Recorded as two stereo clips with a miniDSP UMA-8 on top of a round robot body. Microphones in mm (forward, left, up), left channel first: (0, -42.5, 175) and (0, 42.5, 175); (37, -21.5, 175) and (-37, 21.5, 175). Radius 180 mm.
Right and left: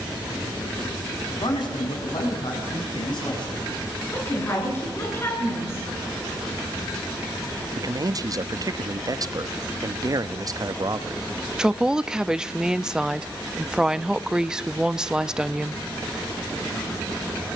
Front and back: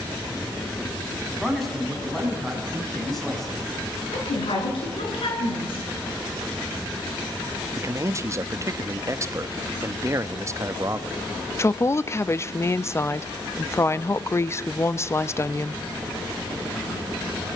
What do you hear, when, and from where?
1.4 s a man speaking: 115° right, 6.5 m
4.1 s a woman speaking: 25° right, 9.5 m
7.7 s a man speaking: 110° left, 1.3 m
11.6 s a woman speaking: 10° left, 0.8 m